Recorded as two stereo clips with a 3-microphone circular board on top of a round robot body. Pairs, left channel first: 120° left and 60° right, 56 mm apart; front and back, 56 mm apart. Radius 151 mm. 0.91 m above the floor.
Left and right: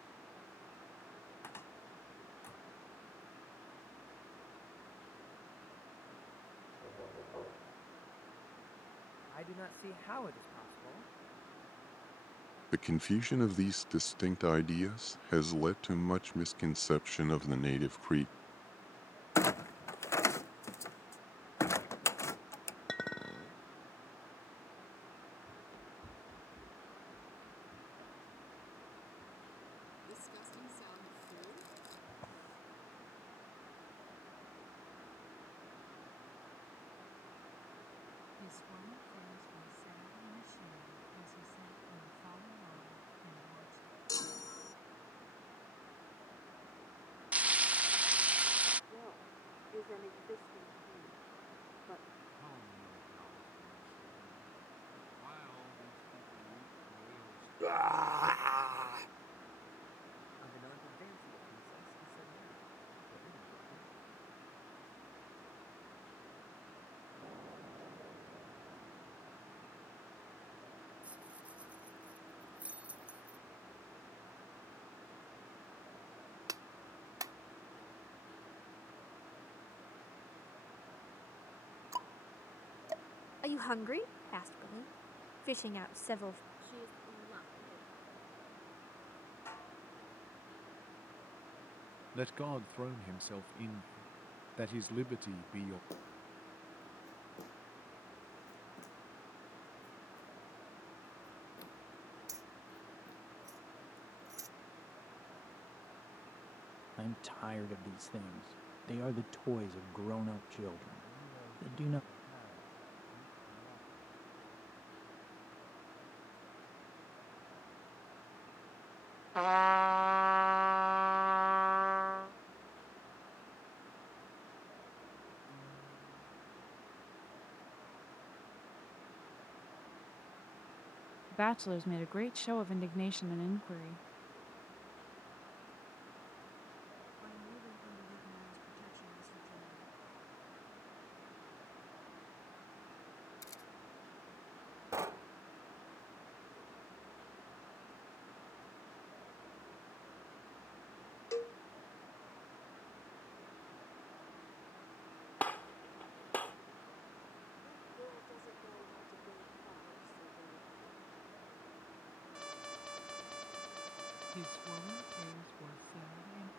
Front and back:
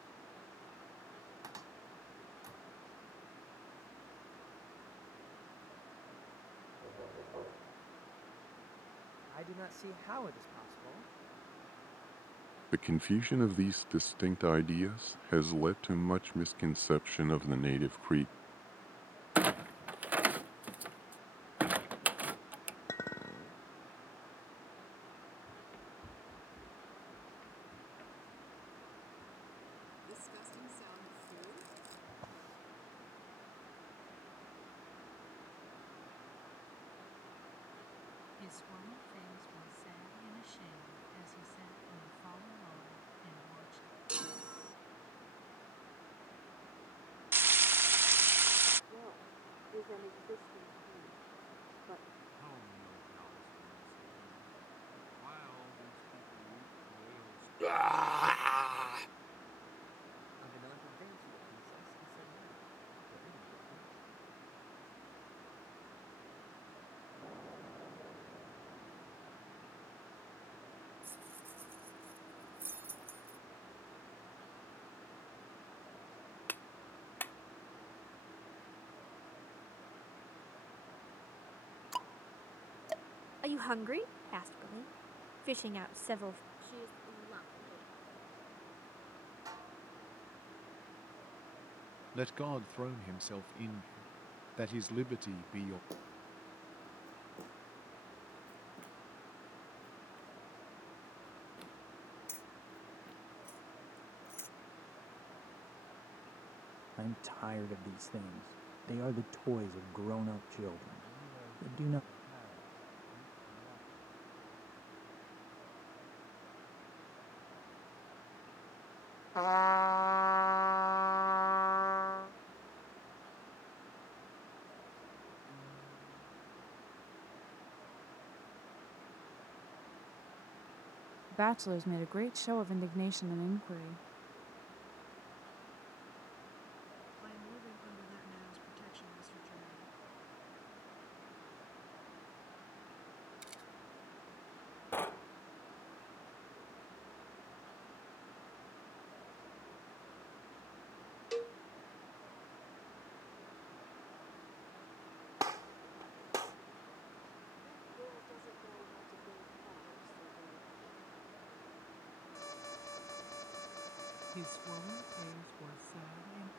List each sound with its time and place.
1.4 s a cupboard door: 165° left
6.8 s knocking: 170° right
9.3 s a man speaking: 170° left
12.7 s a man speaking: 160° right
19.4 s a clunk: 125° left
22.9 s a clink: 40° left
25.5 s running footsteps: 70° right; by 30.0 s 65° right
30.1 s crumpling: 140° left
32.1 s a drawer: 165° left
38.4 s a woman speaking: 95° right
44.1 s a chime: 105° left
47.3 s frying: 130° right
48.9 s a woman speaking: 155° right
52.4 s a man speaking: 125° right
57.6 s a scream: 95° right
60.4 s a man speaking: 160° left
67.2 s an explosion: 90° right
71.0 s keys jangling: 130° right
76.5 s a clap: 55° right
81.9 s ticking: 95° right
83.4 s a woman speaking: 145° left
86.6 s a woman speaking: 125° right
89.5 s dishes clattering: 165° left
92.1 s a man speaking: 120° right
95.9 s footsteps: 155° left; by 103.2 s 95° left
102.3 s keys jangling: 50° right
107.0 s a man speaking: 150° right
111.0 s a man speaking: 125° left
119.3 s a trumpet: 15° left
125.5 s a guitar: 100° left
131.3 s a woman speaking: 170° right
137.2 s a woman speaking: 100° right
143.4 s a camera shutter: 100° left
144.9 s knocking: 45° right
151.3 s a cowbell: 85° left
155.4 s a gunshot: 175° right
157.6 s a woman speaking: 80° left
162.3 s an alarm: 15° left
164.3 s a woman speaking: 125° right